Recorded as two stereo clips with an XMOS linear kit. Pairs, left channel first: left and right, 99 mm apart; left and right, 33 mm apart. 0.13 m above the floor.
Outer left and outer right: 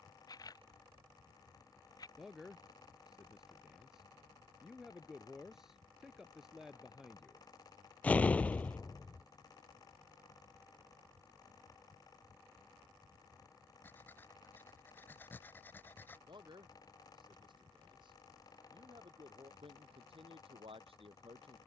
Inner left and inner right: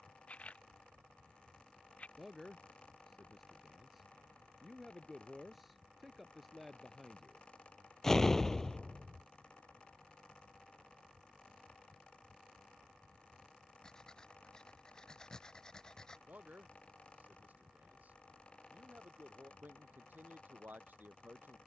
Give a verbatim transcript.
"Bugger," said Mister Dance, "you have a good horse. Take up this lad behind you." "Bugger," said Mister Dance, "you have a good horse." Quentin continued to watch the approaching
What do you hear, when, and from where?
0.3 s a camera shutter: 40° left (ahead or behind)
2.2 s a man speaking: 5° right (ahead or behind)
8.0 s an explosion: 15° left (ahead or behind)
13.8 s breathing: 20° left (ahead or behind)
16.3 s a man speaking: 55° right (ahead or behind)
19.6 s a man speaking: 75° right (ahead or behind)